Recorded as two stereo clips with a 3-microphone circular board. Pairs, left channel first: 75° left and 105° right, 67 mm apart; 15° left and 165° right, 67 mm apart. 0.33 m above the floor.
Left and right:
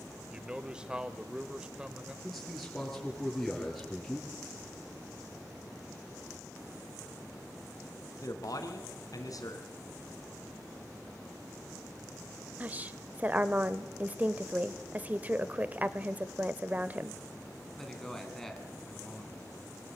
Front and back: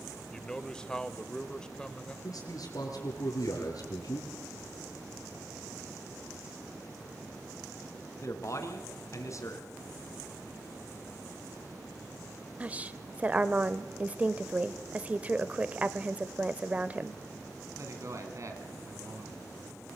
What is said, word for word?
You notice how the river's coming up? It's these spots before the eyes, Pinky. Their body and this earth. Hush, said Armand instinctively as he threw a quick, apprehensive glance around him. Let it go at that.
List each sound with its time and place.
0.3 s a man speaking: 45° right, 1.0 m
2.2 s a man speaking: 15° right, 7 m
8.2 s a man speaking: 50° left, 3.5 m
12.6 s a woman speaking: 130° right, 1.0 m
17.8 s a man speaking: 160° left, 3.5 m